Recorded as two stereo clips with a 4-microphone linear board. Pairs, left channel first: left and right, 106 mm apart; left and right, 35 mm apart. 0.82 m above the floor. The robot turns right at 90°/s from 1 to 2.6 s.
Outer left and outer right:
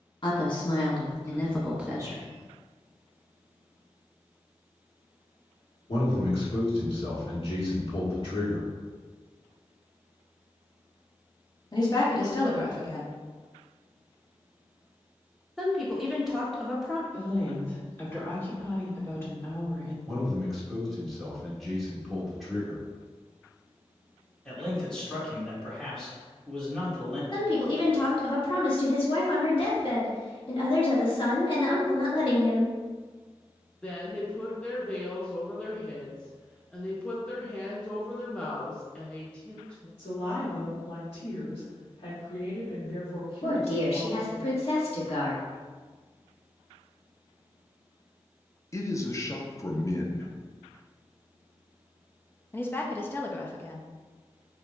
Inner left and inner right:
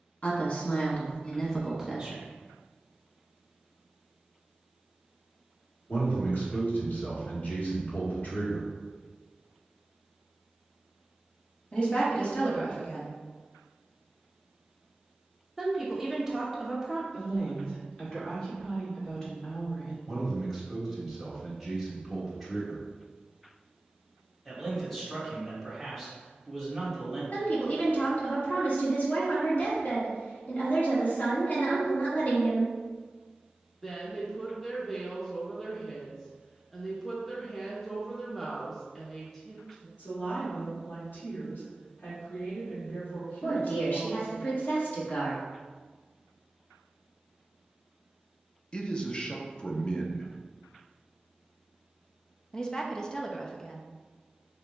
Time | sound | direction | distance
0.2 | a woman speaking | 120° left | 1.1 m
5.9 | a man speaking | 60° left (ahead or behind) | 1.8 m
11.7 | a woman speaking | 40° left (ahead or behind) | 1.3 m
15.6 | a woman speaking | centre (ahead or behind) | 0.7 m
17.1 | a woman speaking | 25° left (ahead or behind) | 2.0 m
20.1 | a man speaking | centre (ahead or behind) | 1.7 m
24.4 | a man speaking | 5° left (ahead or behind) | 1.7 m
27.3 | a woman speaking | 55° left (ahead or behind) | 1.5 m
33.8 | a woman speaking | 10° left (ahead or behind) | 0.7 m
40.0 | a woman speaking | 75° left (ahead or behind) | 1.9 m
43.4 | a woman speaking | 65° left (ahead or behind) | 1.4 m
48.7 | a man speaking | 30° left (ahead or behind) | 0.6 m
52.5 | a woman speaking | 20° left (ahead or behind) | 0.5 m